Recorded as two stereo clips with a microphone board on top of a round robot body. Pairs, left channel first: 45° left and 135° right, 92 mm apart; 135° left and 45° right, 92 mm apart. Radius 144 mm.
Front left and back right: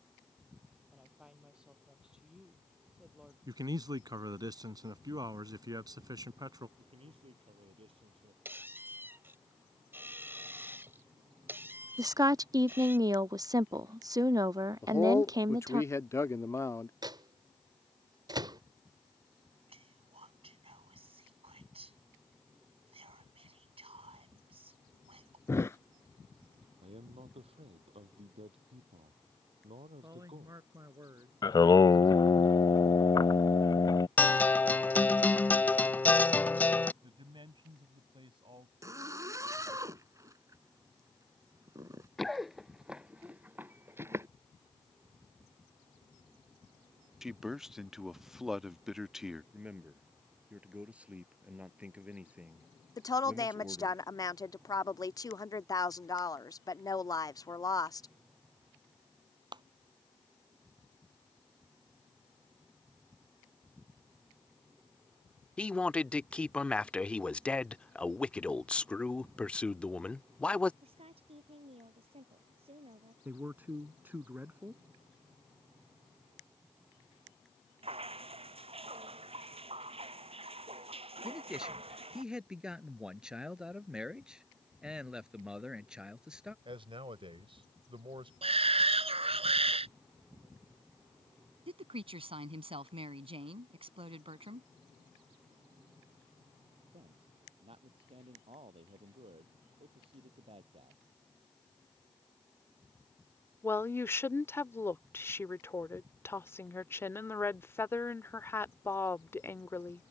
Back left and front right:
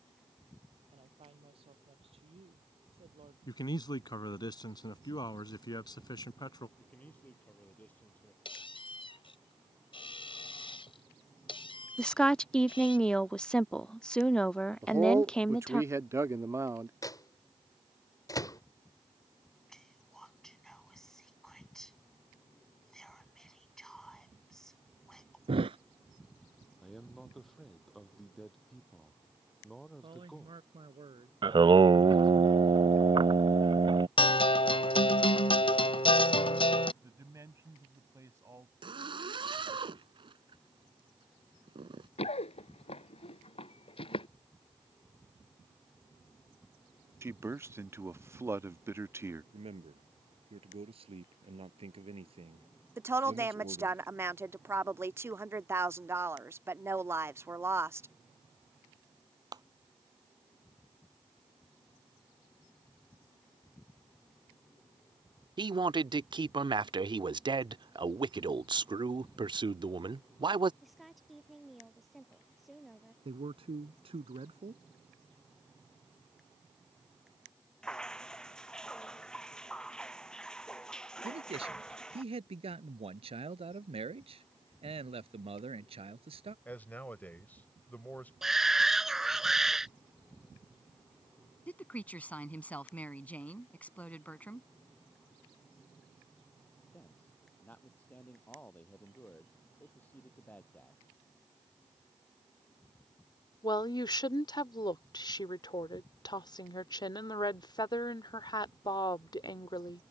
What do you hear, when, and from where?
0.9 s a woman speaking: 55° right
3.5 s a man speaking: straight behind
6.8 s a man speaking: 150° right
8.4 s a squeak: 160° left
12.0 s a woman speaking: 150° right
14.8 s a man speaking: straight ahead
17.0 s a microwave: 175° right
19.7 s whispering: 140° right
25.5 s a thud: 15° right
26.8 s a man speaking: 140° right
30.0 s a man speaking: 80° right
31.4 s singing: 5° right
34.2 s a guitar: 120° left
37.0 s a man speaking: 105° right
38.8 s a zipper: 80° right
42.2 s running footsteps: 135° left; by 44.3 s 165° left
47.2 s a man speaking: 55° right
49.5 s a man speaking: 55° right
53.0 s a woman speaking: 10° left
59.5 s a clap: 95° right
65.6 s a man speaking: 30° right
70.8 s a woman speaking: 135° right
73.2 s a man speaking: 65° right
77.8 s dripping: 145° right
81.2 s a man speaking: 50° right
86.7 s a man speaking: 150° right
88.4 s a shout: 130° right
91.7 s a woman speaking: 150° right
96.9 s a man speaking: 150° right
103.6 s a woman speaking: 105° left